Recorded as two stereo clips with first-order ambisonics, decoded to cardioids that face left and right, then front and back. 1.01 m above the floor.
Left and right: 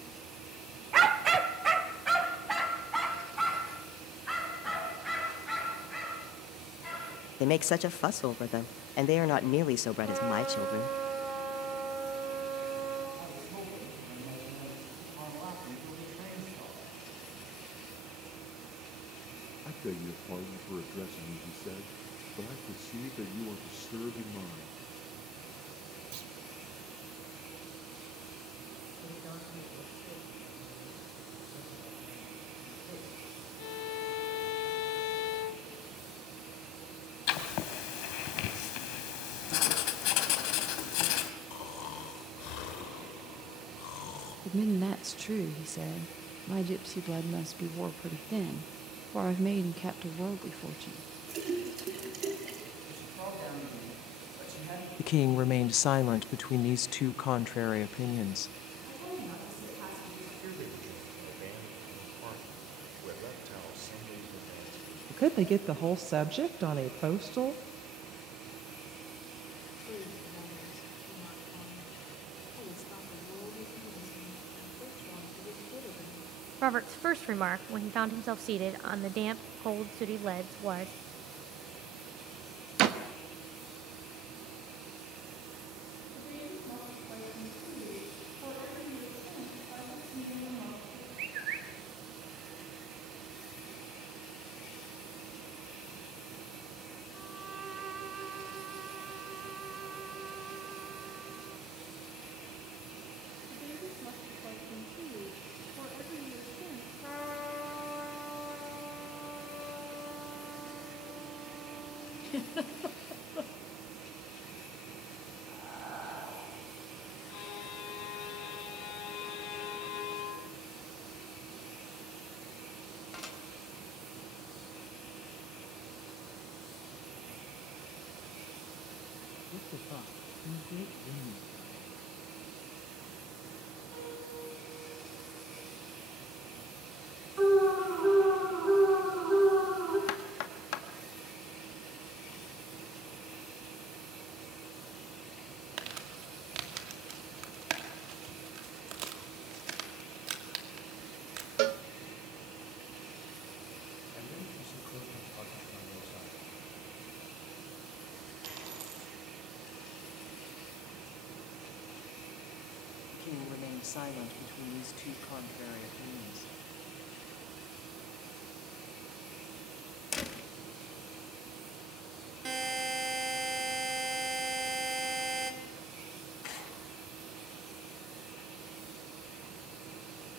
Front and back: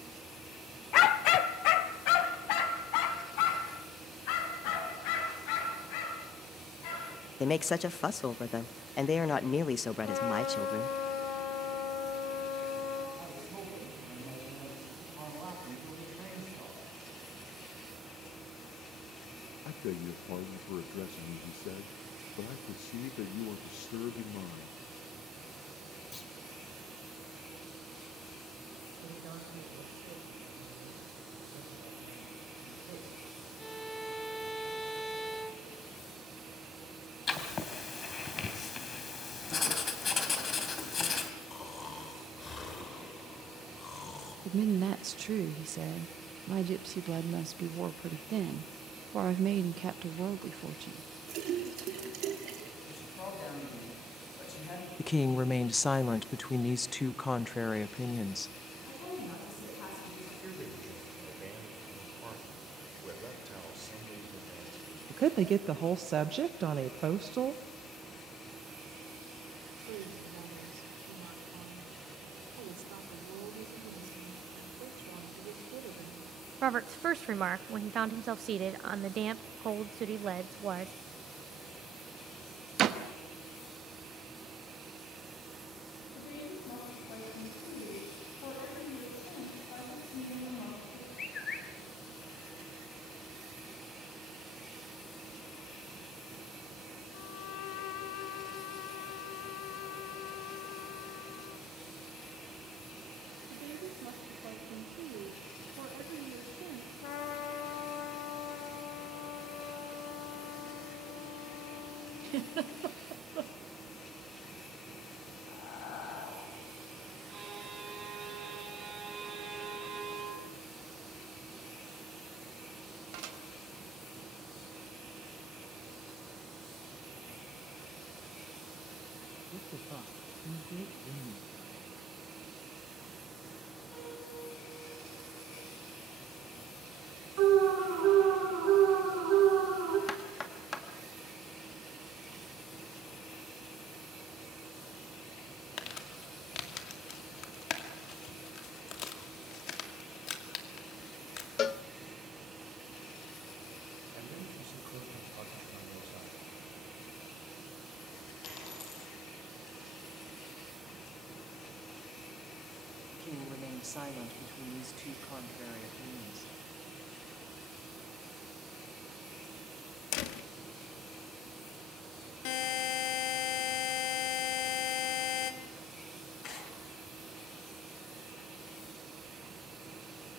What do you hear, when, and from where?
0.9 s a dog barking: 35° right, 1.0 m; by 7.1 s straight ahead, 7.5 m
7.4 s a man speaking: 70° left, 0.6 m
10.0 s a trumpet: 40° right, 4 m
13.2 s a man speaking: 110° right, 6 m
19.6 s a man speaking: 10° left, 1.0 m
26.1 s a clunk: 80° right, 2 m
29.0 s a man speaking: 145° right, 5 m
33.6 s a violin: 90° left, 0.8 m
37.3 s writing: 70° left, 2.5 m
41.5 s snoring: 70° left, 3.5 m
44.5 s a woman speaking: 160° right, 0.7 m
51.3 s a splash: 145° right, 3 m
52.8 s a man speaking: 65° right, 7.5 m
55.0 s a woman speaking: 80° left, 0.5 m
58.8 s a woman speaking: 55° right, 9.5 m
60.4 s a man speaking: 105° right, 3.5 m
65.1 s a woman speaking: 135° right, 0.7 m
69.8 s a woman speaking: 160° left, 3 m
76.6 s a woman speaking: 130° right, 0.5 m
82.8 s a door slam: 125° right, 1.2 m
86.2 s a woman speaking: 35° right, 7.5 m
91.2 s a bird: 65° right, 3 m
97.1 s a violin: 25° right, 1.6 m
103.5 s a woman speaking: 155° right, 2.5 m
107.0 s a trumpet: 5° left, 2.5 m
112.2 s a giggle: 165° left, 0.9 m
115.5 s breathing: 30° right, 6.5 m
117.3 s a violin: 115° left, 2.5 m
123.1 s dishes clattering: 175° left, 3 m
129.5 s a man speaking: 100° left, 1.0 m
133.9 s a piano: 80° right, 9.5 m
137.4 s an alarm: 160° right, 6.5 m
140.1 s knocking: 80° left, 1.8 m
145.8 s crumpling: 50° right, 2.5 m
151.6 s a cowbell: 65° right, 0.5 m
154.2 s a man speaking: 150° left, 5 m
158.4 s a dropped coin: 60° right, 7.5 m
163.1 s a woman speaking: 100° left, 2.5 m
170.1 s a door slam: 20° left, 1.5 m
172.4 s a buzzer: 20° right, 2.5 m
176.4 s tearing paper: 55° left, 5 m